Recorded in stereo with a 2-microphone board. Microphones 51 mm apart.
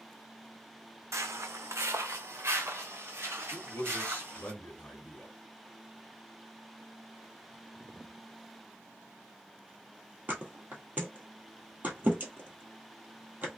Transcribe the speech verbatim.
It was a splendid idea.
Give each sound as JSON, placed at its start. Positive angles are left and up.
{"t": 1.1, "sound": "footsteps", "side_deg": -80, "distance_m": 0.6}
{"t": 3.5, "sound": "a man speaking", "side_deg": 35, "distance_m": 1.6}
{"t": 10.3, "sound": "a thud", "side_deg": -35, "distance_m": 1.4}